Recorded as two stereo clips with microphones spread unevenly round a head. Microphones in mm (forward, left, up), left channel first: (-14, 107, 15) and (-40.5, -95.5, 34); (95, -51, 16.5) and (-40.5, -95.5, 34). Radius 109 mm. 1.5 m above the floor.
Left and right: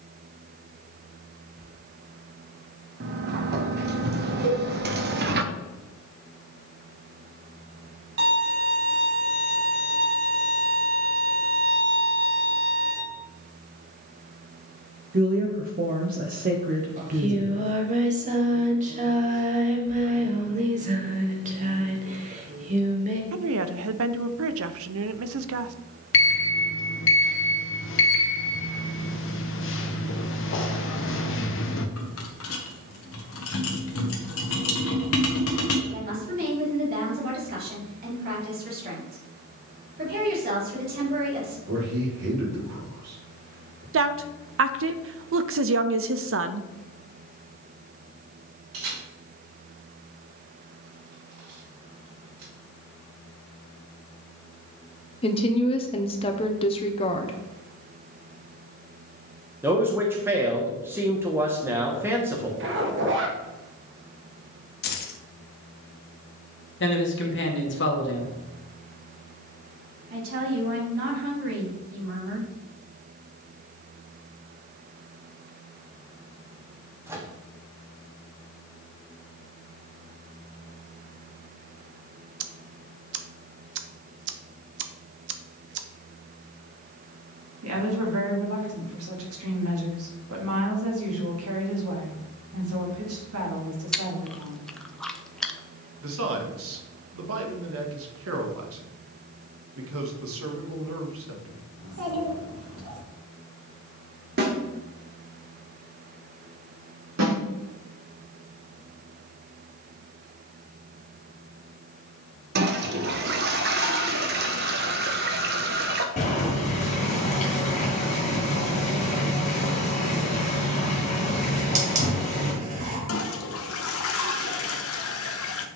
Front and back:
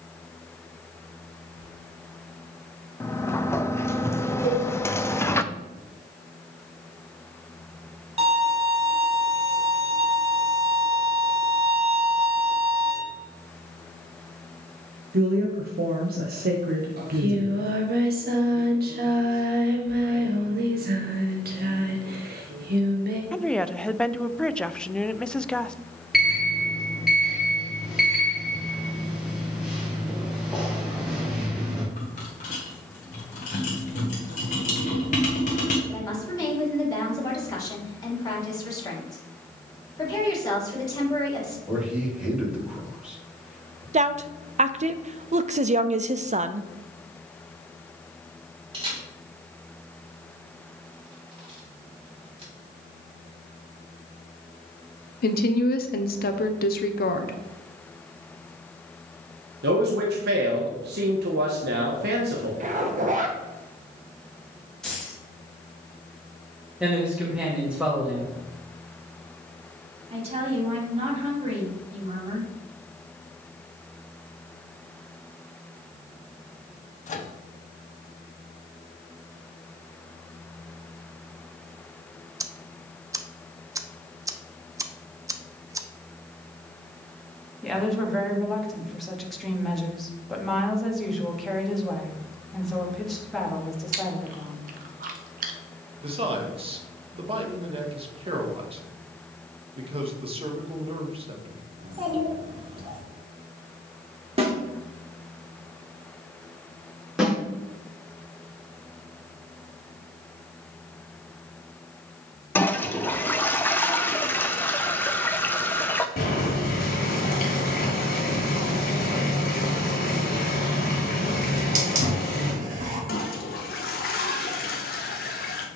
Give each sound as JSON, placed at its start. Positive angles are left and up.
{"t": 1.6, "sound": "whispering", "azimuth_deg": -85, "distance_m": 3.5}
{"t": 3.0, "sound": "a sliding door", "azimuth_deg": -55, "distance_m": 0.6}
{"t": 4.4, "sound": "a cowbell", "azimuth_deg": -90, "distance_m": 3.5}
{"t": 8.2, "sound": "a violin", "azimuth_deg": -125, "distance_m": 1.9}
{"t": 15.1, "sound": "a woman speaking", "azimuth_deg": -150, "distance_m": 1.0}
{"t": 17.0, "sound": "singing", "azimuth_deg": -155, "distance_m": 1.4}
{"t": 23.3, "sound": "a woman speaking", "azimuth_deg": -70, "distance_m": 0.6}
{"t": 26.1, "sound": "a sliding door", "azimuth_deg": 110, "distance_m": 1.0}
{"t": 32.0, "sound": "a rattle", "azimuth_deg": 65, "distance_m": 1.5}
{"t": 35.9, "sound": "a woman speaking", "azimuth_deg": -45, "distance_m": 3.5}
{"t": 41.7, "sound": "a man speaking", "azimuth_deg": -80, "distance_m": 4.0}
{"t": 43.9, "sound": "a woman speaking", "azimuth_deg": -120, "distance_m": 0.6}
{"t": 48.7, "sound": "a camera shutter", "azimuth_deg": -110, "distance_m": 4.0}
{"t": 55.2, "sound": "a woman speaking", "azimuth_deg": 15, "distance_m": 0.8}
{"t": 59.6, "sound": "a man speaking", "azimuth_deg": -175, "distance_m": 1.3}
{"t": 62.6, "sound": "a zipper", "azimuth_deg": -130, "distance_m": 1.3}
{"t": 64.8, "sound": "keys jangling", "azimuth_deg": 110, "distance_m": 0.9}
{"t": 66.8, "sound": "a man speaking", "azimuth_deg": 110, "distance_m": 1.9}
{"t": 70.1, "sound": "a woman speaking", "azimuth_deg": -115, "distance_m": 3.5}
{"t": 77.1, "sound": "a microwave", "azimuth_deg": -20, "distance_m": 1.1}
{"t": 82.4, "sound": "ticking", "azimuth_deg": -105, "distance_m": 0.6}
{"t": 87.6, "sound": "a woman speaking", "azimuth_deg": -70, "distance_m": 2.0}
{"t": 93.9, "sound": "chewing", "azimuth_deg": 170, "distance_m": 0.6}
{"t": 96.0, "sound": "a man speaking", "azimuth_deg": -115, "distance_m": 1.7}
{"t": 101.8, "sound": "a child speaking", "azimuth_deg": -110, "distance_m": 4.0}
{"t": 104.4, "sound": "a snare drum", "azimuth_deg": -125, "distance_m": 1.8}
{"t": 107.2, "sound": "a snare drum", "azimuth_deg": -75, "distance_m": 3.5}
{"t": 112.5, "sound": "a toilet flushing", "azimuth_deg": -60, "distance_m": 0.7}
{"t": 116.2, "sound": "boiling", "azimuth_deg": 25, "distance_m": 1.9}
{"t": 121.5, "sound": "a hiss", "azimuth_deg": -145, "distance_m": 2.0}
{"t": 123.1, "sound": "a toilet flushing", "azimuth_deg": 60, "distance_m": 0.8}